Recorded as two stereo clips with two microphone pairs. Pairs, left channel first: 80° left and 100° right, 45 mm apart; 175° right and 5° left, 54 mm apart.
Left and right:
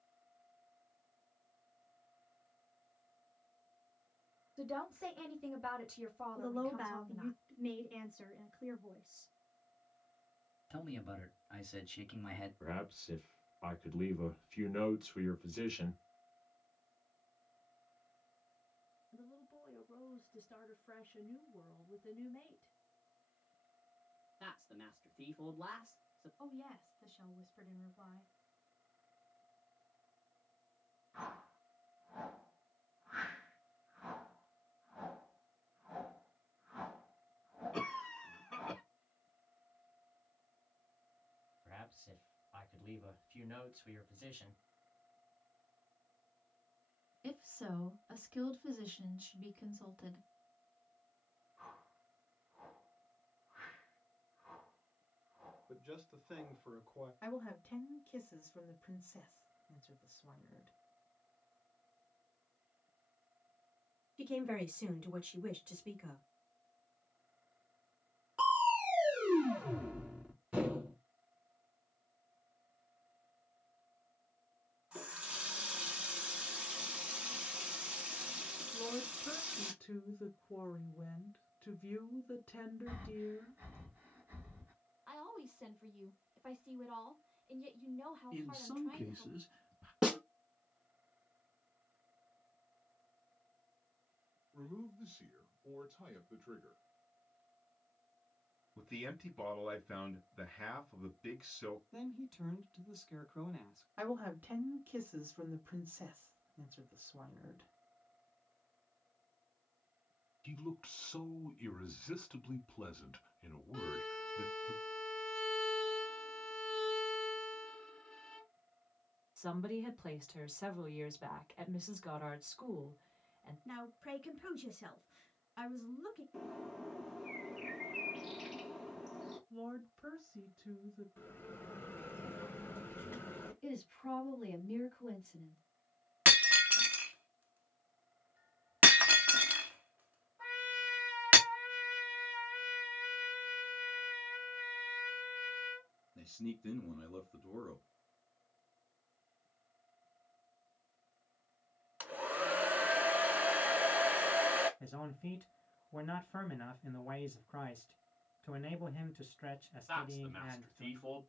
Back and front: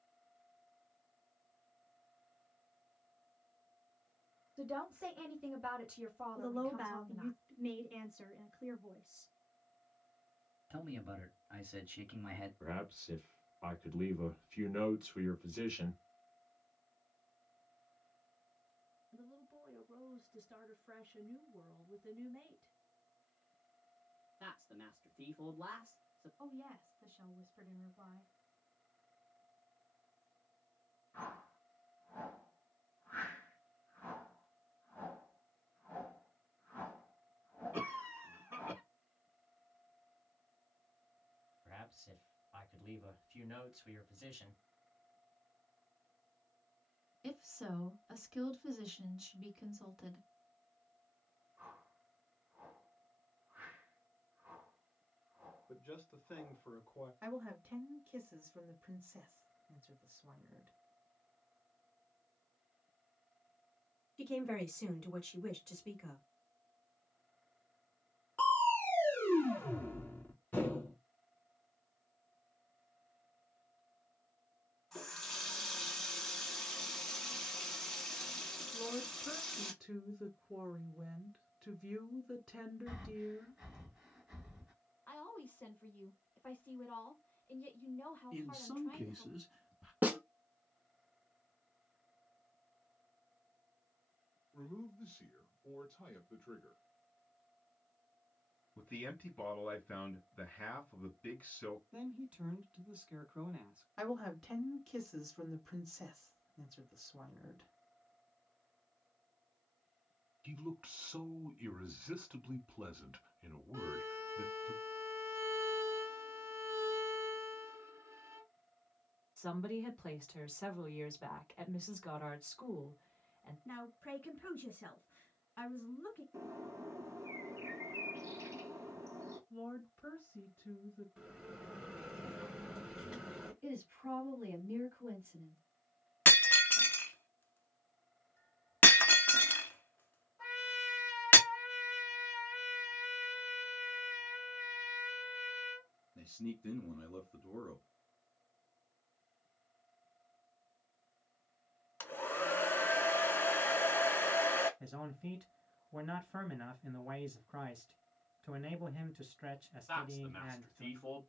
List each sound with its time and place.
4.6 s a woman speaking: 45° right, 1.7 m
6.4 s a woman speaking: 55° right, 1.1 m
10.7 s a man speaking: 5° left, 1.6 m
12.6 s a man speaking: 35° right, 1.4 m
19.1 s a woman speaking: 75° left, 1.4 m
24.4 s a man speaking: 30° right, 1.2 m
26.4 s a woman speaking: 20° right, 1.9 m
31.1 s a whoosh: 170° right, 1.8 m
37.7 s a cough: straight ahead, 1.7 m
41.6 s a man speaking: 65° right, 1.7 m
47.2 s a woman speaking: 70° right, 1.3 m
51.6 s a whoosh: 40° right, 1.6 m
55.7 s a man speaking: 145° right, 1.2 m
57.2 s a woman speaking: 45° left, 1.2 m
64.2 s a woman speaking: 105° right, 1.4 m
68.4 s crushing: 140° right, 1.0 m
74.9 s a running tap: 100° right, 0.8 m
78.7 s a woman speaking: 100° left, 1.2 m
82.9 s breathing: 70° right, 1.4 m
85.1 s a woman speaking: 145° right, 1.2 m
88.3 s a man speaking: 75° right, 1.9 m
90.0 s a snare drum: 30° right, 0.8 m
94.5 s a man speaking: 125° right, 1.2 m
98.8 s a man speaking: 170° right, 1.8 m
101.9 s a man speaking: 15° right, 1.2 m
104.0 s a woman speaking: 90° right, 1.5 m
110.4 s a man speaking: 45° left, 1.2 m
113.7 s a violin: 5° left, 0.7 m
119.4 s a woman speaking: 135° right, 1.2 m
123.7 s a woman speaking: 170° right, 1.6 m
126.3 s a bird: 15° right, 0.9 m
129.5 s a woman speaking: 160° right, 1.3 m
131.2 s a bell: 80° left, 1.0 m
133.6 s a woman speaking: straight ahead, 1.8 m
136.2 s breaking glass: 135° right, 0.6 m
140.4 s a trumpet: 95° right, 1.8 m
146.2 s a man speaking: 155° left, 1.5 m
152.0 s a hair dryer: 140° right, 0.5 m
154.8 s a man speaking: 65° left, 1.5 m
159.9 s a man speaking: 115° right, 1.6 m